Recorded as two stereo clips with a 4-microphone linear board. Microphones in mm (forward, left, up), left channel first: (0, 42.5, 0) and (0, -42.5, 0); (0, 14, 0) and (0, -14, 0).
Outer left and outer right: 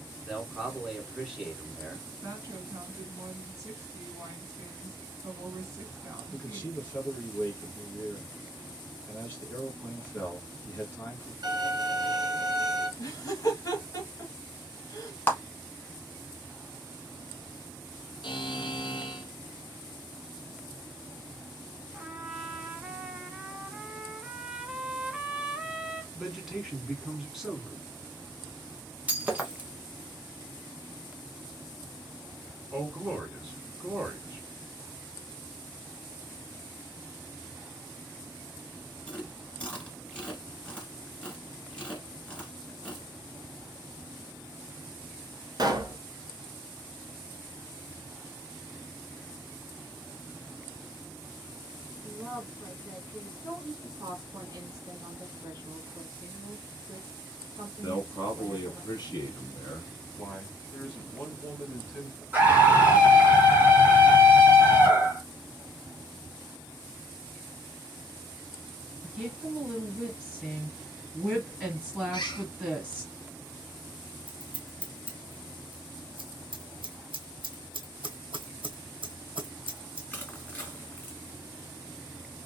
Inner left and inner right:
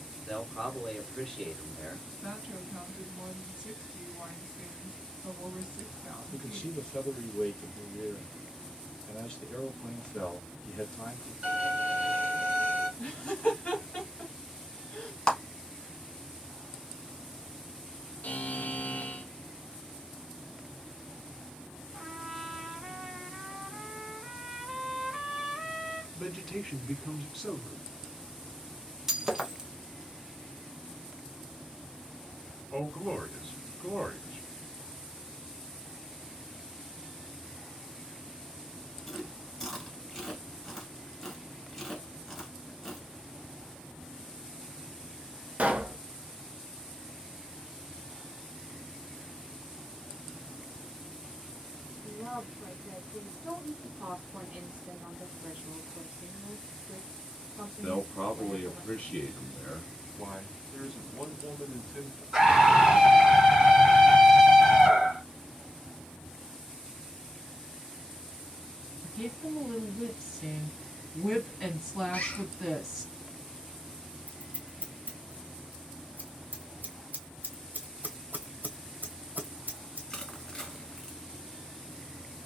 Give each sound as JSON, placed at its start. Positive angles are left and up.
{"t": 0.3, "sound": "a man speaking", "side_deg": -5, "distance_m": 1.4}
{"t": 2.2, "sound": "a woman speaking", "side_deg": -40, "distance_m": 1.8}
{"t": 6.3, "sound": "a man speaking", "side_deg": 20, "distance_m": 1.4}
{"t": 11.4, "sound": "a violin", "side_deg": -50, "distance_m": 1.7}
{"t": 13.0, "sound": "laughter", "side_deg": 40, "distance_m": 1.8}
{"t": 15.3, "sound": "a clap", "side_deg": 25, "distance_m": 0.9}
{"t": 18.2, "sound": "a buzzer", "side_deg": 70, "distance_m": 0.5}
{"t": 21.9, "sound": "a trumpet", "side_deg": -10, "distance_m": 0.5}
{"t": 26.1, "sound": "a man speaking", "side_deg": -5, "distance_m": 1.3}
{"t": 29.1, "sound": "breaking glass", "side_deg": -20, "distance_m": 0.8}
{"t": 32.7, "sound": "a man speaking", "side_deg": -15, "distance_m": 1.9}
{"t": 39.1, "sound": "chewing", "side_deg": 10, "distance_m": 1.4}
{"t": 45.6, "sound": "a pop", "side_deg": -55, "distance_m": 0.8}
{"t": 52.0, "sound": "a woman speaking", "side_deg": 15, "distance_m": 1.5}
{"t": 53.8, "sound": "a woman speaking", "side_deg": -50, "distance_m": 1.7}
{"t": 57.8, "sound": "a man speaking", "side_deg": 40, "distance_m": 1.5}
{"t": 60.2, "sound": "a man speaking", "side_deg": 10, "distance_m": 1.6}
{"t": 62.3, "sound": "a scream", "side_deg": -25, "distance_m": 1.6}
{"t": 69.0, "sound": "a woman speaking", "side_deg": -10, "distance_m": 1.7}
{"t": 72.1, "sound": "a bird", "side_deg": 60, "distance_m": 0.8}
{"t": 74.3, "sound": "scissors", "side_deg": -80, "distance_m": 1.5}
{"t": 80.1, "sound": "crushing", "side_deg": 20, "distance_m": 1.6}